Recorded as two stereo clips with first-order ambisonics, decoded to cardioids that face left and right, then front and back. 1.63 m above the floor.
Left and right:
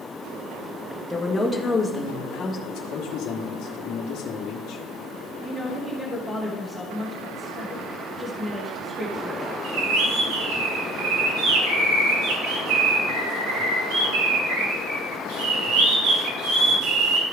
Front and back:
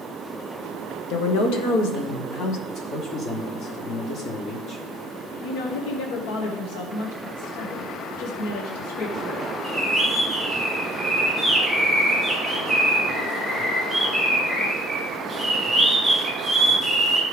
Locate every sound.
1.1 s a woman speaking: 10° right, 1.5 m; by 2.6 s 15° left, 1.9 m
2.7 s a man speaking: 50° left, 1.1 m
5.4 s a woman speaking: 10° right, 1.2 m
9.6 s a bird: 90° right, 4.5 m